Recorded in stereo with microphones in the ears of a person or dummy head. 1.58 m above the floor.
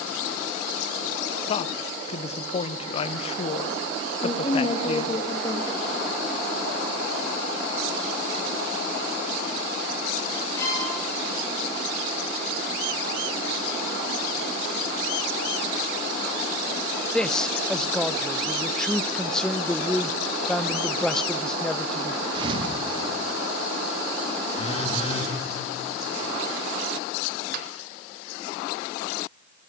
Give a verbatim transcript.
Stop to disappoint you, I'm sure. The pathetic kid. This, as godless, is the truth concerning the wound found in the breast of this never-to-be.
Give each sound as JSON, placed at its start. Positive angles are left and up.
{"t": 1.5, "sound": "a woman speaking", "side_deg": 35, "distance_m": 0.8}
{"t": 4.2, "sound": "a woman speaking", "side_deg": 30, "distance_m": 1.9}
{"t": 10.6, "sound": "a violin", "side_deg": 20, "distance_m": 9.5}
{"t": 17.1, "sound": "a man speaking", "side_deg": 5, "distance_m": 0.5}
{"t": 22.4, "sound": "a thud", "side_deg": -30, "distance_m": 1.8}
{"t": 24.6, "sound": "a phone buzzing", "side_deg": 40, "distance_m": 3.0}
{"t": 27.5, "sound": "a snare drum", "side_deg": -60, "distance_m": 1.2}